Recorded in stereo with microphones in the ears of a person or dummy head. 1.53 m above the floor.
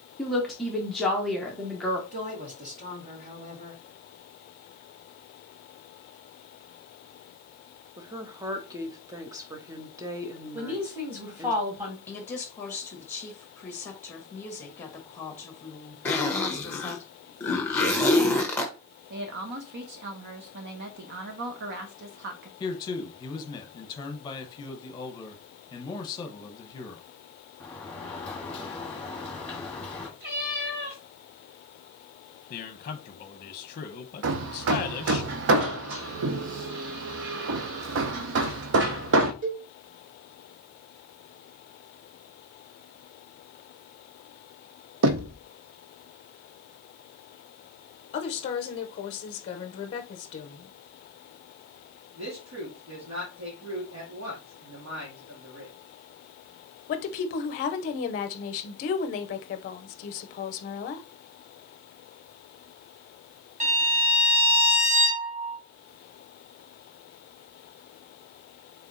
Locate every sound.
0.2 s a woman speaking: centre (ahead or behind), 0.7 m
2.1 s a woman speaking: 60° right (ahead or behind), 2.5 m
8.0 s a woman speaking: 15° right (ahead or behind), 0.7 m
10.5 s a woman speaking: 10° right (ahead or behind), 2 m
12.1 s a woman speaking: 15° left (ahead or behind), 1.2 m
16.1 s a zipper: 15° left (ahead or behind), 1.1 m
19.1 s a woman speaking: 60° right (ahead or behind), 0.8 m
22.6 s a man speaking: 20° left (ahead or behind), 0.8 m
27.6 s a sliding door: 5° left (ahead or behind), 1.2 m
30.2 s a cat meowing: 60° right (ahead or behind), 2.5 m
32.5 s a man speaking: 40° left (ahead or behind), 0.6 m
34.2 s hammering: 70° right (ahead or behind), 0.5 m
39.4 s a cowbell: 65° right (ahead or behind), 0.8 m
45.0 s knocking: 75° right (ahead or behind), 0.5 m
48.1 s a woman speaking: 30° left (ahead or behind), 0.6 m
52.2 s a man speaking: 70° right (ahead or behind), 1.7 m
56.9 s a woman speaking: 45° left (ahead or behind), 0.5 m
63.6 s a violin: 45° right (ahead or behind), 0.9 m